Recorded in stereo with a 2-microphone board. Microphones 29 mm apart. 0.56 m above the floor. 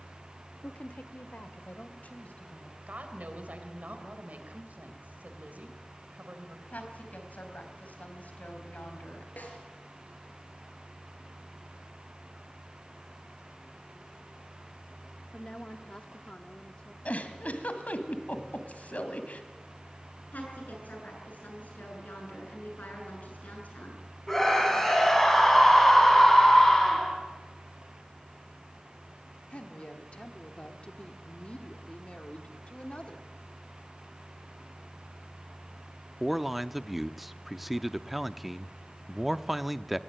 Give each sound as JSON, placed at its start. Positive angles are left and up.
{"t": 0.6, "sound": "a woman speaking", "side_deg": 50, "distance_m": 1.0}
{"t": 2.9, "sound": "a woman speaking", "side_deg": -70, "distance_m": 2.5}
{"t": 6.7, "sound": "a woman speaking", "side_deg": 70, "distance_m": 4.0}
{"t": 9.4, "sound": "a snare drum", "side_deg": 80, "distance_m": 5.0}
{"t": 15.3, "sound": "a woman speaking", "side_deg": 35, "distance_m": 1.0}
{"t": 17.1, "sound": "a giggle", "side_deg": 60, "distance_m": 1.7}
{"t": 20.3, "sound": "a woman speaking", "side_deg": 70, "distance_m": 8.0}
{"t": 24.3, "sound": "a scream", "side_deg": 10, "distance_m": 4.0}
{"t": 29.5, "sound": "a woman speaking", "side_deg": 45, "distance_m": 1.2}
{"t": 36.2, "sound": "a man speaking", "side_deg": -5, "distance_m": 0.6}